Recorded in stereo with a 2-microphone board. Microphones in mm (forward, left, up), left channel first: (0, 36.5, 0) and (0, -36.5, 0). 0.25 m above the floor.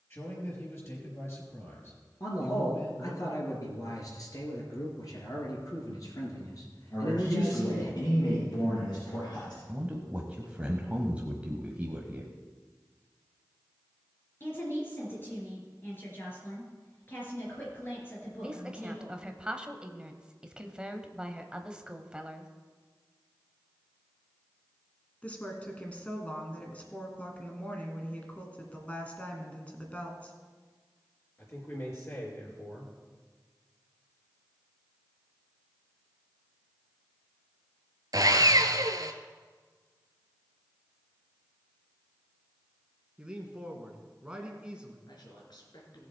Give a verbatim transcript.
showing that he was taken by surprise. On the The old whole, man I thought I would be wise to stay with a group which had already proven its friendliness, A and in the recused way to any mate born in this poor hut. I wonder what your friend Holmes would do if he were here. "Aunt Annice sent it to me," answered Jocelyn, casting a quick glance at the book This on the account table. of her partial ignorance is confirmed by her other schoolfellows. This work took him so long that it was four o'clock in the morning when he had quilted the last diamond into the belt. I think we may say, therefore, He leaned forward, riding easily. I shall expect to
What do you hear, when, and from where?
0.1 s a man speaking: 35° left (ahead or behind), 4.5 m
2.2 s a man speaking: 55° left (ahead or behind), 3.5 m
6.9 s a man speaking: 60° left (ahead or behind), 5.5 m
9.7 s a man speaking: 20° right (ahead or behind), 1.1 m
14.4 s a woman speaking: 30° left (ahead or behind), 4.5 m
18.4 s a woman speaking: 15° right (ahead or behind), 1.0 m
25.2 s a woman speaking: 20° left (ahead or behind), 2 m
31.4 s a man speaking: 35° left (ahead or behind), 4 m
38.1 s sawing: 60° right (ahead or behind), 1.0 m
43.2 s a man speaking: 10° right (ahead or behind), 2 m
45.1 s a woman speaking: 70° left (ahead or behind), 3.5 m